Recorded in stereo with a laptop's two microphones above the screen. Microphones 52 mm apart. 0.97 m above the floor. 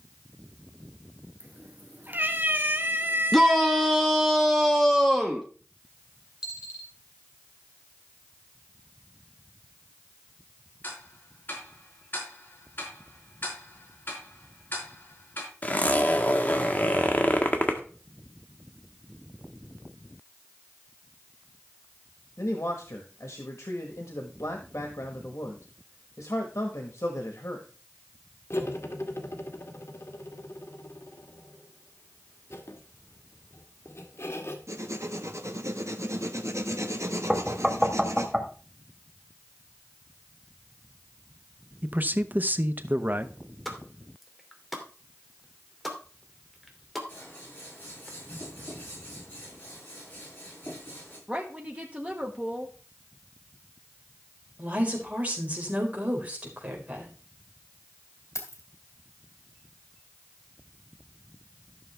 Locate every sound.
1.4 s a cat meowing: 35° right (ahead or behind), 1.3 m
3.3 s a shout: centre (ahead or behind), 0.8 m
6.4 s a dropped coin: 10° right (ahead or behind), 4 m
10.8 s ticking: 40° left (ahead or behind), 4.5 m
15.6 s a zipper: 30° left (ahead or behind), 1.5 m
22.4 s a man speaking: 70° left (ahead or behind), 1.4 m
28.5 s cutlery clinking: 55° left (ahead or behind), 1.7 m
34.7 s writing: 65° right (ahead or behind), 1.3 m
37.3 s knocking: 5° right (ahead or behind), 1.2 m
41.8 s a man speaking: 35° right (ahead or behind), 0.6 m
43.6 s a pop: centre (ahead or behind), 2.5 m
47.1 s scissors: 35° left (ahead or behind), 6.5 m
51.3 s a woman speaking: 25° right (ahead or behind), 1.0 m
54.6 s a woman speaking: 30° right (ahead or behind), 4.5 m
58.4 s keys jangling: 70° left (ahead or behind), 2 m